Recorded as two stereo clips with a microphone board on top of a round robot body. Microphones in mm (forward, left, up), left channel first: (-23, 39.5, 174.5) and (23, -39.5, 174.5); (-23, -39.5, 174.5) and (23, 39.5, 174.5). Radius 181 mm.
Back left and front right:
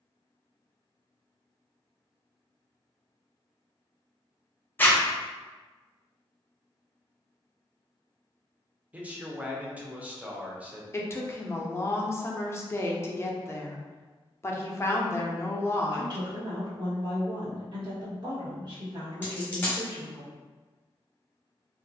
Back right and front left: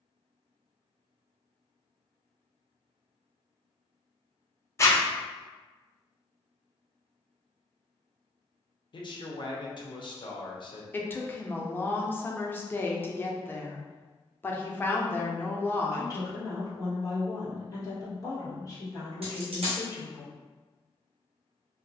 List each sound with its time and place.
4.8 s a zipper: 175° right, 0.8 m
8.9 s a man speaking: 130° right, 0.7 m
10.9 s a woman speaking: 175° left, 0.6 m
15.9 s a woman speaking: 80° right, 1.3 m
19.2 s a dropped coin: 50° left, 0.7 m